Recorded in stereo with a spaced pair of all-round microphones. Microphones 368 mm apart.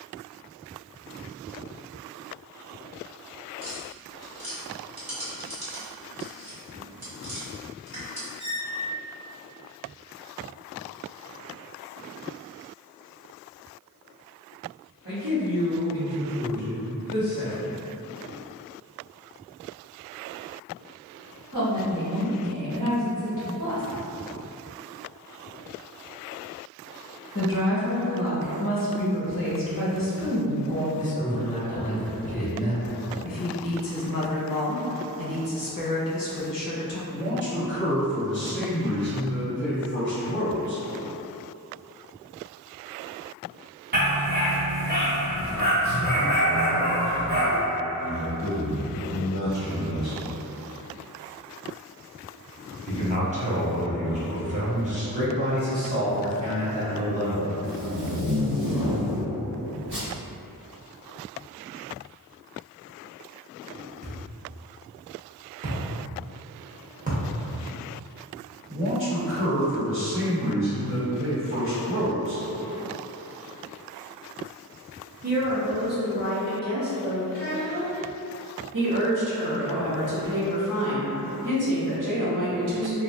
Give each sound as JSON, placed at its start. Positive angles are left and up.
{"t": 3.6, "sound": "tapping", "side_deg": -75, "distance_m": 1.2}
{"t": 8.4, "sound": "a squeak", "side_deg": -30, "distance_m": 1.9}
{"t": 15.1, "sound": "a man speaking", "side_deg": -55, "distance_m": 1.1}
{"t": 21.5, "sound": "a woman speaking", "side_deg": -55, "distance_m": 1.0}
{"t": 27.4, "sound": "a woman speaking", "side_deg": 35, "distance_m": 0.8}
{"t": 31.0, "sound": "a man speaking", "side_deg": 20, "distance_m": 0.9}
{"t": 33.2, "sound": "a woman speaking", "side_deg": 60, "distance_m": 0.7}
{"t": 37.1, "sound": "a man speaking", "side_deg": 30, "distance_m": 0.9}
{"t": 43.9, "sound": "a dog barking", "side_deg": -25, "distance_m": 0.7}
{"t": 48.0, "sound": "a man speaking", "side_deg": 50, "distance_m": 0.6}
{"t": 52.9, "sound": "a man speaking", "side_deg": -20, "distance_m": 0.9}
{"t": 55.1, "sound": "a man speaking", "side_deg": -40, "distance_m": 1.8}
{"t": 57.6, "sound": "tape being pulled", "side_deg": -65, "distance_m": 1.3}
{"t": 64.0, "sound": "a thud", "side_deg": -20, "distance_m": 0.7}
{"t": 68.7, "sound": "a man speaking", "side_deg": -35, "distance_m": 1.6}
{"t": 75.2, "sound": "a woman speaking", "side_deg": -45, "distance_m": 1.6}
{"t": 77.3, "sound": "a child speaking", "side_deg": -35, "distance_m": 1.8}
{"t": 78.7, "sound": "a woman speaking", "side_deg": -55, "distance_m": 1.0}